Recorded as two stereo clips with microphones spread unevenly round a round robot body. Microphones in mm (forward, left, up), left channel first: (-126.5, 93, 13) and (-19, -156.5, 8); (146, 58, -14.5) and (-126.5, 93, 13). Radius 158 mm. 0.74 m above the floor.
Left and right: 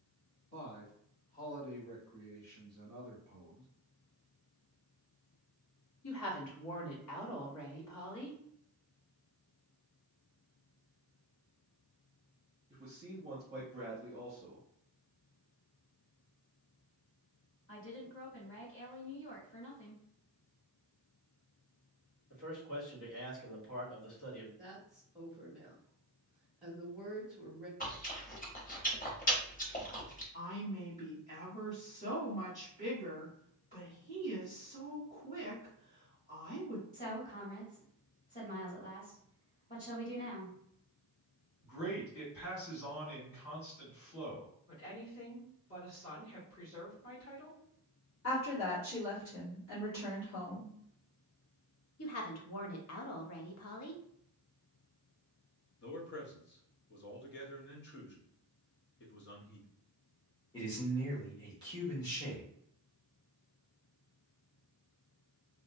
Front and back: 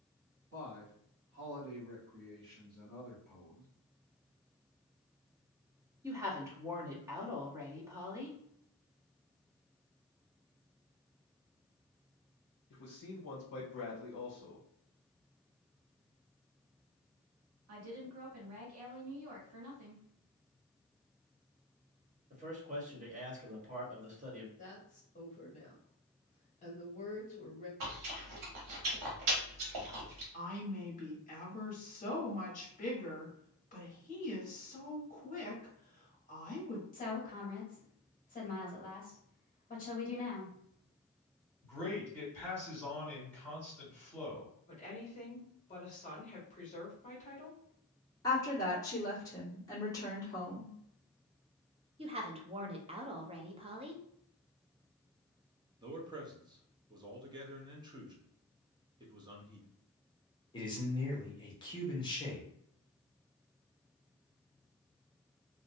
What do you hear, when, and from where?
0.5 s a man speaking: 150° left, 1.6 m; by 3.7 s 40° right, 1.1 m
6.0 s a woman speaking: 90° left, 1.1 m
12.7 s a man speaking: 10° left, 1.1 m
17.7 s a woman speaking: 150° left, 1.4 m
22.3 s a man speaking: 110° left, 1.3 m
24.6 s a woman speaking: 15° left, 1.0 m
27.8 s chewing: 175° left, 1.0 m
30.3 s a woman speaking: 45° left, 1.8 m
36.9 s a woman speaking: 50° left, 1.7 m
41.6 s a man speaking: 75° left, 2.0 m
44.7 s a woman speaking: 50° left, 1.6 m
48.2 s a woman speaking: 70° left, 1.5 m
52.0 s a woman speaking: 100° left, 0.7 m
55.8 s a man speaking: 100° left, 0.7 m
60.5 s a man speaking: 45° left, 0.8 m